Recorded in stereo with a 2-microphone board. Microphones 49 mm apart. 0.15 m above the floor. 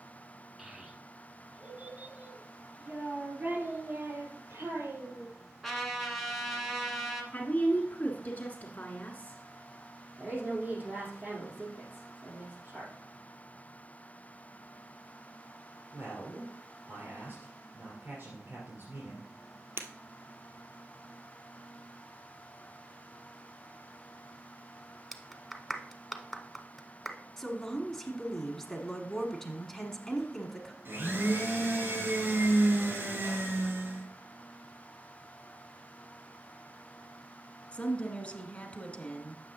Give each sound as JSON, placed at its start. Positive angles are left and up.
{"t": 0.6, "sound": "a child speaking", "side_deg": -5, "distance_m": 1.5}
{"t": 5.6, "sound": "a trumpet", "side_deg": 5, "distance_m": 1.8}
{"t": 7.3, "sound": "a woman speaking", "side_deg": 40, "distance_m": 1.5}
{"t": 10.2, "sound": "a woman speaking", "side_deg": -40, "distance_m": 5.0}
{"t": 15.9, "sound": "a man speaking", "side_deg": -45, "distance_m": 3.5}
{"t": 19.8, "sound": "breaking glass", "side_deg": -60, "distance_m": 1.1}
{"t": 25.1, "sound": "a clap", "side_deg": 5, "distance_m": 0.8}
{"t": 27.4, "sound": "a woman speaking", "side_deg": 10, "distance_m": 1.2}
{"t": 30.9, "sound": "a blender", "side_deg": -50, "distance_m": 2.5}
{"t": 37.7, "sound": "a woman speaking", "side_deg": 30, "distance_m": 1.3}